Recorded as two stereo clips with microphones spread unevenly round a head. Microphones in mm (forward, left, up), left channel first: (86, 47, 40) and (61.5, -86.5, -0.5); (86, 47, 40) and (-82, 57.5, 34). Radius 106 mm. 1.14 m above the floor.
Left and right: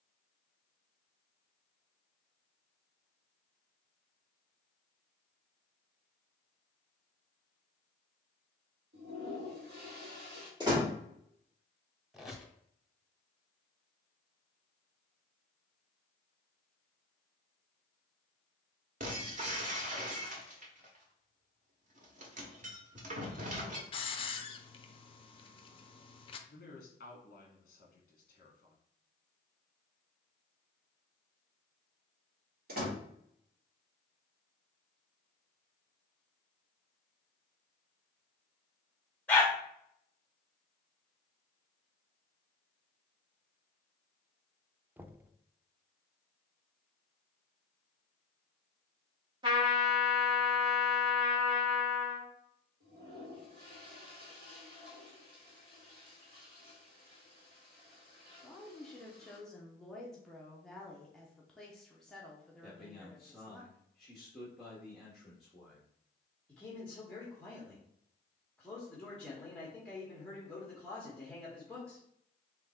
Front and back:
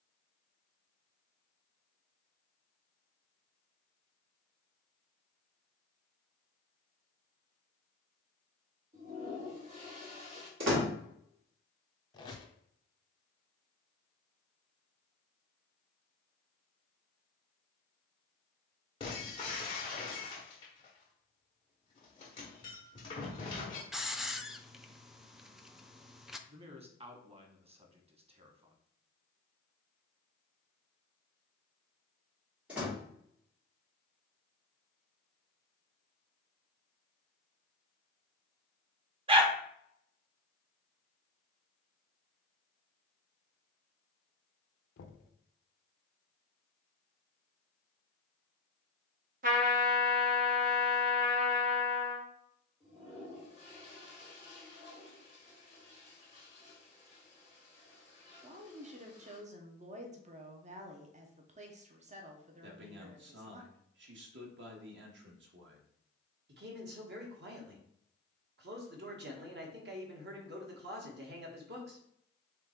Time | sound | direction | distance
8.9 | a toilet flushing | 125° right | 1.2 m
10.6 | a door slam | 170° right | 1.6 m
12.1 | a squeak | 20° left | 0.9 m
19.0 | breaking glass | 70° right | 1.1 m
23.9 | a hiss | 95° left | 0.5 m
26.5 | a man speaking | 125° left | 1.3 m
32.7 | a door slam | 100° right | 2 m
39.3 | a dog barking | 135° left | 0.6 m
45.0 | knocking | 25° right | 0.5 m
49.4 | a trumpet | 150° right | 1.4 m
52.8 | a toilet flushing | 115° right | 2.5 m
58.4 | a woman speaking | 175° right | 0.7 m
62.6 | a man speaking | 170° left | 1.2 m
66.5 | a man speaking | 170° left | 1.3 m